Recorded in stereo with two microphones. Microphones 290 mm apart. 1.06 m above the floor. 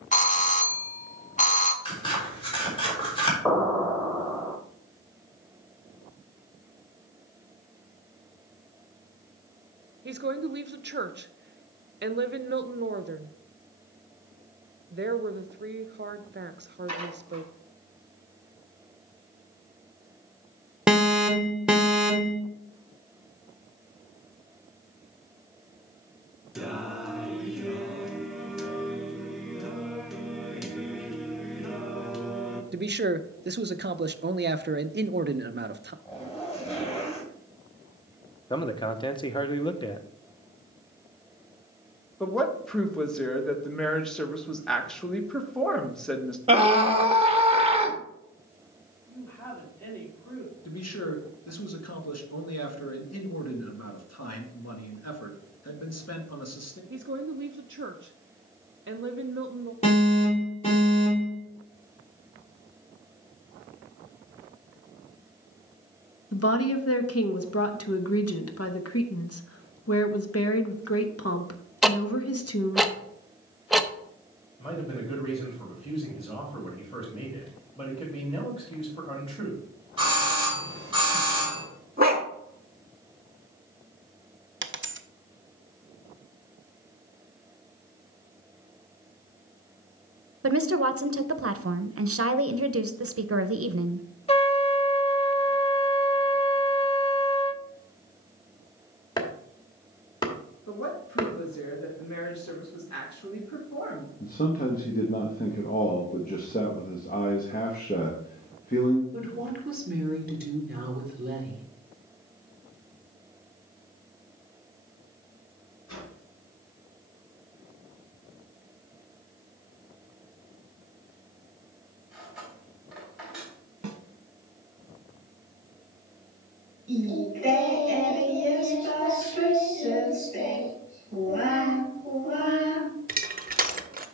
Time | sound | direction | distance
0.1 | a doorbell | 25° left (ahead or behind) | 0.9 m
1.9 | scissors | 20° left (ahead or behind) | 3.5 m
3.5 | an explosion | 5° left (ahead or behind) | 1.5 m
10.1 | a woman speaking | 35° right (ahead or behind) | 0.6 m
16.9 | dishes clattering | 70° left (ahead or behind) | 4.5 m
20.9 | an alarm | centre (ahead or behind) | 1.1 m
26.6 | singing | centre (ahead or behind) | 1.1 m
32.7 | a man speaking | 35° right (ahead or behind) | 0.5 m
36.0 | a zipper | 20° left (ahead or behind) | 2.5 m
38.5 | a man speaking | 15° left (ahead or behind) | 0.7 m
42.2 | a woman speaking | centre (ahead or behind) | 1.2 m
46.5 | a scream | 20° right (ahead or behind) | 1.4 m
49.1 | a woman speaking | 10° left (ahead or behind) | 3 m
50.6 | a man speaking | 60° left (ahead or behind) | 1.6 m
56.9 | a woman speaking | 45° right (ahead or behind) | 0.5 m
59.8 | an alarm | 25° left (ahead or behind) | 3.5 m
66.3 | a woman speaking | 55° left (ahead or behind) | 0.9 m
71.8 | ticking | centre (ahead or behind) | 0.6 m
74.6 | a man speaking | 20° left (ahead or behind) | 2.5 m
80.0 | a doorbell | 15° right (ahead or behind) | 2.5 m
82.0 | a dog barking | 30° right (ahead or behind) | 1.5 m
84.6 | a dropped coin | 40° right (ahead or behind) | 0.6 m
90.4 | a woman speaking | 50° right (ahead or behind) | 0.7 m
94.3 | a trumpet | 20° left (ahead or behind) | 0.5 m
99.2 | chopping | 15° left (ahead or behind) | 1.3 m
100.7 | a woman speaking | 70° left (ahead or behind) | 2 m
104.2 | a man speaking | 30° left (ahead or behind) | 1.1 m
109.1 | a woman speaking | 30° right (ahead or behind) | 3.5 m
115.9 | a whoosh | 75° left (ahead or behind) | 4.5 m
122.1 | cutlery clinking | centre (ahead or behind) | 4 m
123.8 | a snare drum | 75° right (ahead or behind) | 0.8 m
126.9 | singing | 25° right (ahead or behind) | 3.5 m
133.1 | crushing | 30° right (ahead or behind) | 0.7 m